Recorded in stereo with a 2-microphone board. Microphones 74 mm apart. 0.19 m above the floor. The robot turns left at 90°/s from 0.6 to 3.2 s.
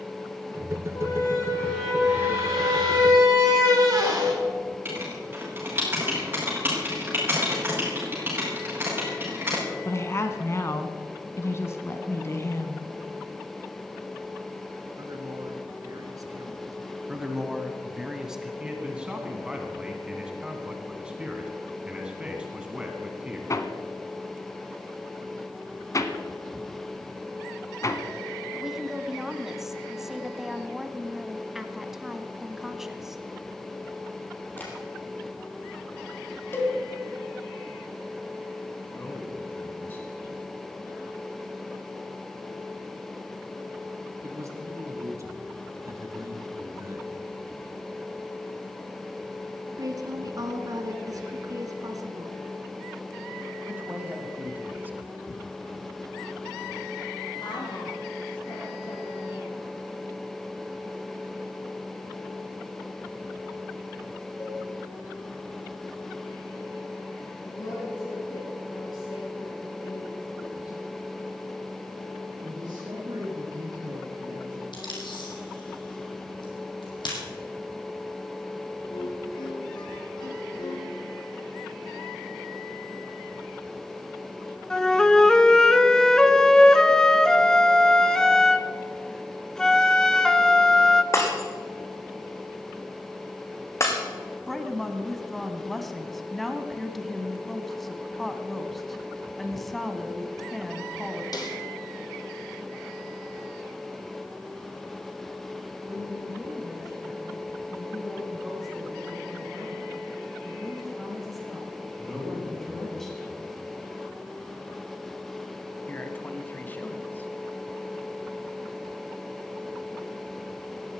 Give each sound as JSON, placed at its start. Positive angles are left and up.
{"t": 0.9, "sound": "a squeak", "azimuth_deg": 90, "distance_m": 7.5}
{"t": 4.8, "sound": "writing", "side_deg": -25, "distance_m": 7.0}
{"t": 9.8, "sound": "a woman speaking", "side_deg": 35, "distance_m": 1.5}
{"t": 15.0, "sound": "a man speaking", "side_deg": -50, "distance_m": 2.0}
{"t": 17.1, "sound": "a man speaking", "side_deg": -5, "distance_m": 1.1}
{"t": 18.6, "sound": "a man speaking", "side_deg": -10, "distance_m": 1.8}
{"t": 23.5, "sound": "hammering", "side_deg": 45, "distance_m": 1.1}
{"t": 28.5, "sound": "a woman speaking", "side_deg": -5, "distance_m": 1.0}
{"t": 34.6, "sound": "tapping", "side_deg": 25, "distance_m": 4.0}
{"t": 36.5, "sound": "a cowbell", "side_deg": 30, "distance_m": 1.7}
{"t": 38.9, "sound": "a man speaking", "side_deg": 25, "distance_m": 2.5}
{"t": 44.2, "sound": "a man speaking", "side_deg": -40, "distance_m": 2.5}
{"t": 49.8, "sound": "a woman speaking", "side_deg": -50, "distance_m": 1.7}
{"t": 53.6, "sound": "a man speaking", "side_deg": -20, "distance_m": 1.3}
{"t": 57.4, "sound": "a woman speaking", "side_deg": 75, "distance_m": 4.5}
{"t": 64.4, "sound": "a cowbell", "side_deg": 45, "distance_m": 4.0}
{"t": 67.4, "sound": "a woman speaking", "side_deg": 65, "distance_m": 7.0}
{"t": 72.4, "sound": "a man speaking", "side_deg": -55, "distance_m": 3.0}
{"t": 74.7, "sound": "tape being pulled", "side_deg": 80, "distance_m": 4.0}
{"t": 78.9, "sound": "a violin", "side_deg": 70, "distance_m": 3.0}
{"t": 84.7, "sound": "a flute", "side_deg": 10, "distance_m": 0.7}
{"t": 91.1, "sound": "breaking glass", "side_deg": 40, "distance_m": 3.0}
{"t": 94.5, "sound": "a woman speaking", "side_deg": 0, "distance_m": 1.3}
{"t": 101.3, "sound": "a snare drum", "side_deg": 55, "distance_m": 2.5}
{"t": 105.8, "sound": "a woman speaking", "side_deg": 0, "distance_m": 7.0}
{"t": 112.0, "sound": "a man speaking", "side_deg": 5, "distance_m": 4.0}
{"t": 115.9, "sound": "a man speaking", "side_deg": 25, "distance_m": 1.1}